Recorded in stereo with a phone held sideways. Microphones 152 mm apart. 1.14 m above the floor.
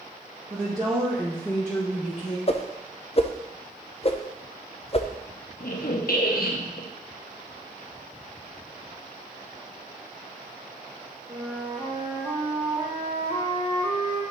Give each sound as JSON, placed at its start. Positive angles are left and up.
{"t": 0.5, "sound": "a woman speaking", "side_deg": -30, "distance_m": 1.6}
{"t": 2.5, "sound": "a whoosh", "side_deg": 40, "distance_m": 0.5}
{"t": 5.6, "sound": "a squeak", "side_deg": 75, "distance_m": 0.8}
{"t": 11.3, "sound": "a flute", "side_deg": -15, "distance_m": 2.0}